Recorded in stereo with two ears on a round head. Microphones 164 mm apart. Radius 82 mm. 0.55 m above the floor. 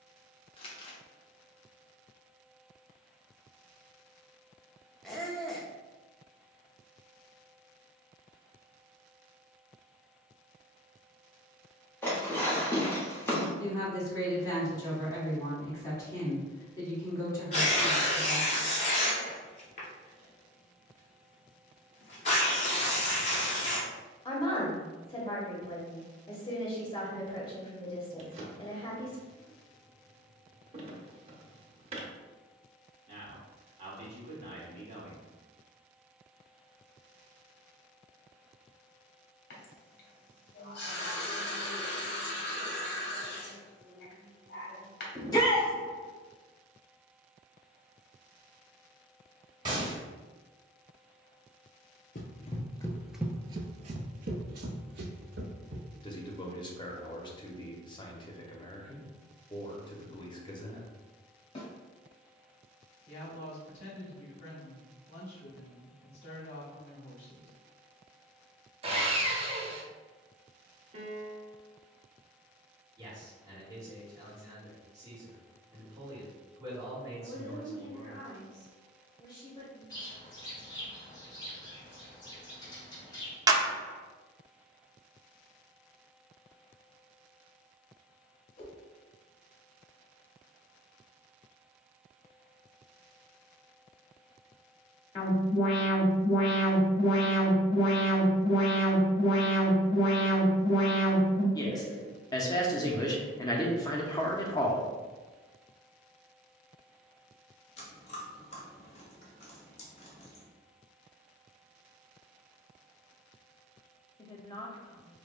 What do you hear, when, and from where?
0.6 s crumpling: 30° left (ahead or behind), 0.7 m
5.0 s a squeak: centre (ahead or behind), 0.7 m
12.0 s dishes clattering: 10° left (ahead or behind), 1.0 m
13.6 s a woman speaking: 20° left (ahead or behind), 1.7 m
17.5 s tearing paper: 40° left (ahead or behind), 1.8 m
24.2 s a woman speaking: 15° left (ahead or behind), 0.8 m
28.2 s a drawer: 35° right (ahead or behind), 0.8 m
33.1 s a man speaking: 35° right (ahead or behind), 1.5 m
39.5 s a running tap: 60° left (ahead or behind), 1.0 m
45.1 s a shout: 20° left (ahead or behind), 1.5 m
49.6 s a gunshot: 25° right (ahead or behind), 1.2 m
52.1 s running footsteps: 45° left (ahead or behind), 0.7 m; by 55.8 s 70° right (ahead or behind), 1.6 m
56.0 s a man speaking: 25° left (ahead or behind), 0.7 m
61.5 s a snare drum: 30° left (ahead or behind), 1.3 m
63.1 s a woman speaking: 40° left (ahead or behind), 1.9 m
68.8 s sawing: 35° right (ahead or behind), 0.8 m
70.9 s a piano: 35° right (ahead or behind), 0.7 m
73.0 s a man speaking: 20° right (ahead or behind), 1.4 m
77.2 s a woman speaking: 25° left (ahead or behind), 1.1 m
79.9 s a bird: 20° left (ahead or behind), 1.1 m
83.5 s a clap: 20° right (ahead or behind), 0.6 m
88.6 s a whoosh: 30° left (ahead or behind), 1.0 m
95.2 s an alarm: 30° left (ahead or behind), 1.5 m
101.5 s a man speaking: 20° left (ahead or behind), 0.6 m
107.8 s chewing: 35° left (ahead or behind), 1.1 m
114.2 s a woman speaking: 20° left (ahead or behind), 0.6 m